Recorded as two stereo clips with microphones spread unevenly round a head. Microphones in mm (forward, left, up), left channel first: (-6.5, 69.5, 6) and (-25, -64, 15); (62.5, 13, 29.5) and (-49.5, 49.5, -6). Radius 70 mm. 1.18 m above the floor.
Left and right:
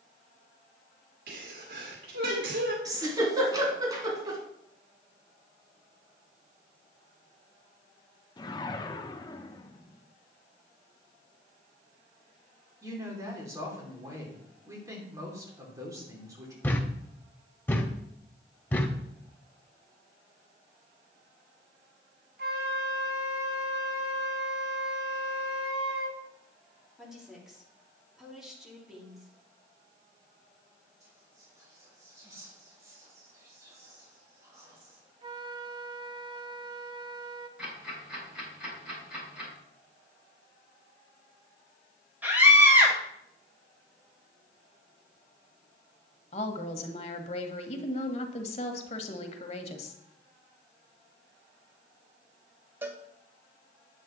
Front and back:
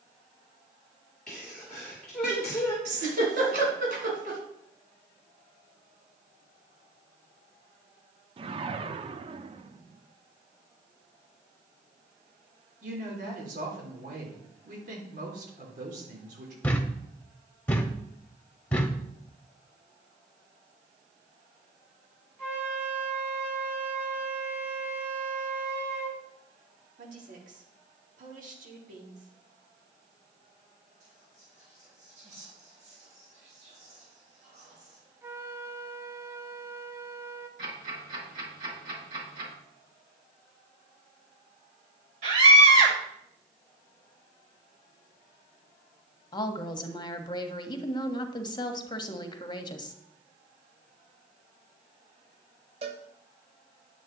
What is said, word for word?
Knick-knacks. You know, that is often the way. We think most of those things which twenty-six. Polish stewed beans. All girls admire bravery, even though not themselves personally courageous.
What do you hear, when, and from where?
1.3 s a sneeze: 105° right, 2.0 m
2.9 s a giggle: 160° right, 3 m
8.4 s a whoosh: 125° left, 0.7 m
12.8 s a woman speaking: 165° right, 3 m
16.6 s a thud: 10° left, 1.0 m
22.4 s a flute: 110° right, 4 m
27.0 s a woman speaking: 175° left, 3 m
31.0 s whispering: 165° right, 3 m
35.2 s a flute: 145° right, 0.9 m
37.6 s ticking: straight behind, 6 m
42.2 s a scream: 175° right, 6.5 m
46.3 s a woman speaking: 40° left, 1.5 m
52.8 s a cowbell: 155° right, 1.1 m